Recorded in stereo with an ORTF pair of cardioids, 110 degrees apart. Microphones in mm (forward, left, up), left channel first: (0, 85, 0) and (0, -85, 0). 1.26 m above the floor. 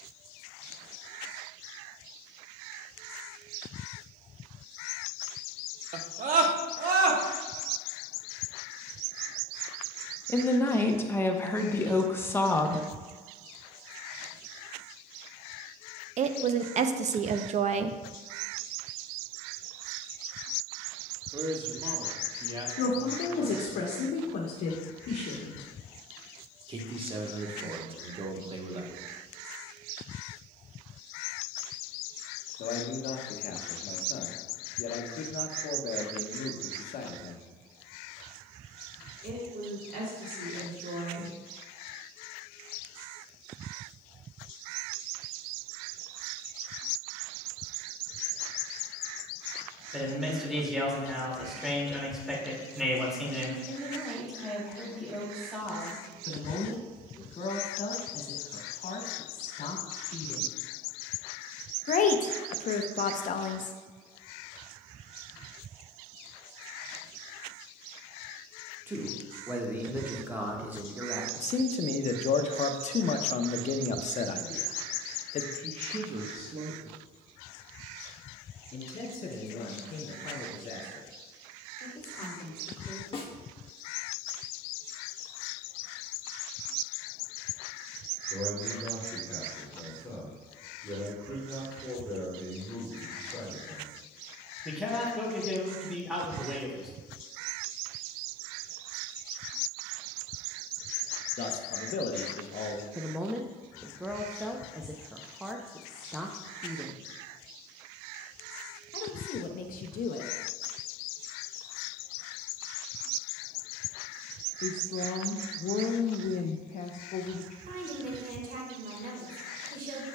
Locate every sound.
5.9 s a scream: 45° right, 0.8 m; by 7.2 s 55° right, 1.7 m
10.3 s a woman speaking: 15° left, 0.8 m
16.2 s a woman speaking: 45° right, 0.5 m
21.3 s a man speaking: 30° right, 1.3 m
22.8 s a woman speaking: 70° left, 1.1 m
26.7 s a man speaking: 30° right, 1.2 m
32.6 s a man speaking: 60° left, 1.1 m
39.2 s a woman speaking: 55° right, 2.5 m
49.9 s a man speaking: straight ahead, 2 m
53.6 s a woman speaking: straight ahead, 3 m
56.2 s a woman speaking: 55° left, 2.5 m
61.9 s a woman speaking: 50° left, 0.7 m
68.9 s a man speaking: 10° right, 1.4 m
71.4 s a man speaking: 45° left, 0.7 m
75.5 s a woman speaking: 40° right, 1.0 m
78.7 s a man speaking: 55° left, 2.5 m
81.8 s a woman speaking: 20° left, 2.5 m
83.1 s a snare drum: 35° left, 1.2 m
88.3 s a man speaking: 15° left, 2.5 m
94.7 s a man speaking: straight ahead, 3 m
101.4 s a man speaking: 45° left, 0.8 m
103.0 s a woman speaking: 5° right, 0.6 m
108.9 s a woman speaking: 55° left, 0.7 m
114.6 s a woman speaking: 50° left, 0.6 m
117.7 s a woman speaking: 55° right, 1.7 m